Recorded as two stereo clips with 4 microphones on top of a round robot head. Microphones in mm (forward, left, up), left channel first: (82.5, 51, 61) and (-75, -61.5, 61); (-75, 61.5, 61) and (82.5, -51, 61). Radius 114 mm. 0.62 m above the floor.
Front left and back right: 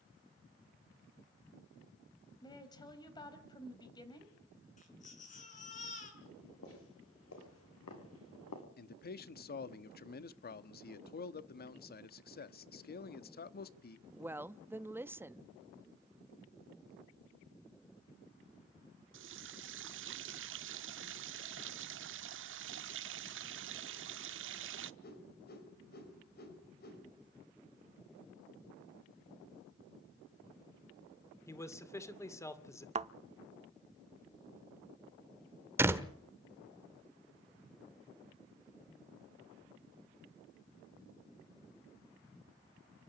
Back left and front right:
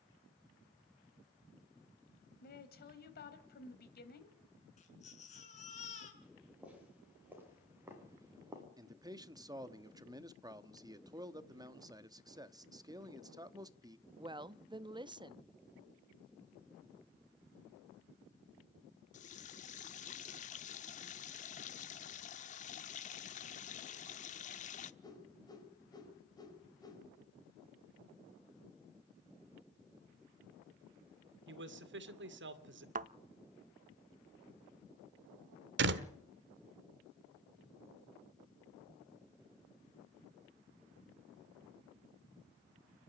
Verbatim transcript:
May I tell you about it from the beginning? In the patient solving of tremendous problems, he had toiled up the mountainside of success, scaling its topmost peak. Well, then listen. He was sufficiently self-possessed.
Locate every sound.
2.4 s a woman speaking: 105° left, 4 m
4.8 s a baby crying: 90° left, 7.5 m
6.2 s footsteps: 50° left, 8.5 m; by 8.6 s 35° left, 5.5 m
8.8 s a man speaking: 30° left, 1.0 m
14.1 s a woman speaking: 75° right, 0.6 m
19.1 s a running tap: 165° right, 0.8 m
25.0 s a whoosh: 75° left, 4.5 m
31.5 s a man speaking: 40° right, 2.5 m
33.0 s a thud: 85° right, 0.6 m
35.8 s a door slam: 65° right, 1.2 m